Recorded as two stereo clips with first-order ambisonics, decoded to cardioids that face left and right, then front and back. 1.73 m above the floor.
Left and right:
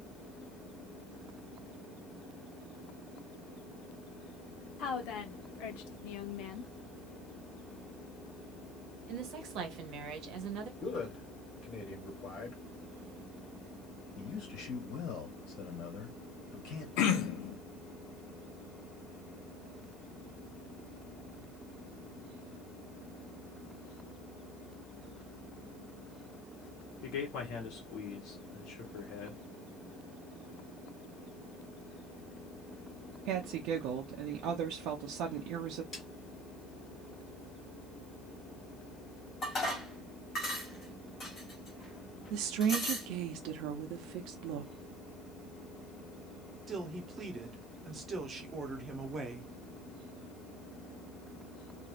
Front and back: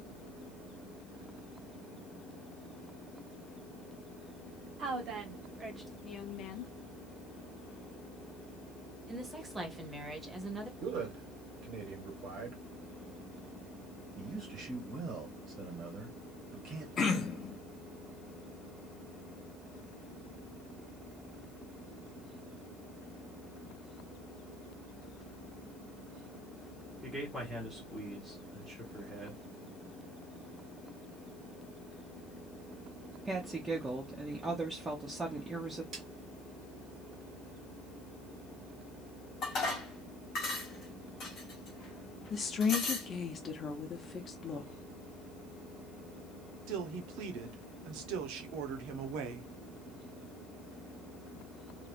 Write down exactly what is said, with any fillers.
How then? Urged the young man. In the sex life in marriage as another... Good, Canadian replied. He used to shoot well, said another, but can't... He gave my hand a squeeze and shook her head. Patsy giggled, and the others felt a sudden irresistible... The stranger gazed at her with a fixed look. Still he pleaded, and still she ordered him away.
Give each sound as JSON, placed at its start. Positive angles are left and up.
{"t": 4.8, "sound": "a woman speaking", "azimuth_deg": 130, "distance_m": 1.4}
{"t": 9.1, "sound": "a woman speaking", "azimuth_deg": -105, "distance_m": 1.0}
{"t": 10.8, "sound": "a man speaking", "azimuth_deg": 145, "distance_m": 1.6}
{"t": 14.2, "sound": "a man speaking", "azimuth_deg": 125, "distance_m": 1.8}
{"t": 17.0, "sound": "throat clearing", "azimuth_deg": 70, "distance_m": 0.8}
{"t": 27.0, "sound": "a man speaking", "azimuth_deg": 90, "distance_m": 1.2}
{"t": 33.2, "sound": "a woman speaking", "azimuth_deg": -105, "distance_m": 0.6}
{"t": 35.9, "sound": "a snare drum", "azimuth_deg": 155, "distance_m": 2.0}
{"t": 39.4, "sound": "dishes clattering", "azimuth_deg": 40, "distance_m": 1.4}
{"t": 42.3, "sound": "a woman speaking", "azimuth_deg": -65, "distance_m": 0.8}
{"t": 46.7, "sound": "a man speaking", "azimuth_deg": -160, "distance_m": 1.0}